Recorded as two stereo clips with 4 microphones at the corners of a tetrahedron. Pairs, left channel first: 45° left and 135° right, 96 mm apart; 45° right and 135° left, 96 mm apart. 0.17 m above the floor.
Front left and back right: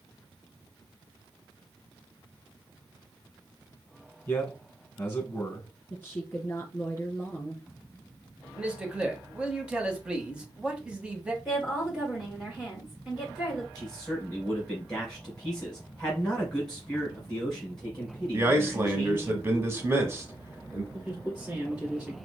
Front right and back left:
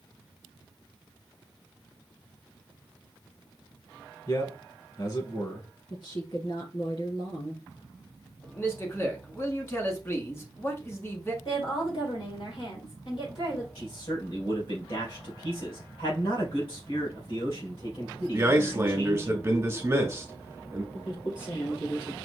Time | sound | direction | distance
4.3 | a man speaking | 20° right | 2.5 m
5.9 | a woman speaking | 20° right | 3 m
8.4 | a man speaking | 65° right | 1.1 m
11.4 | a woman speaking | 50° right | 4 m
13.8 | a man speaking | 40° right | 3 m
18.3 | a man speaking | 175° left | 1.3 m
20.9 | a man speaking | 60° right | 3.5 m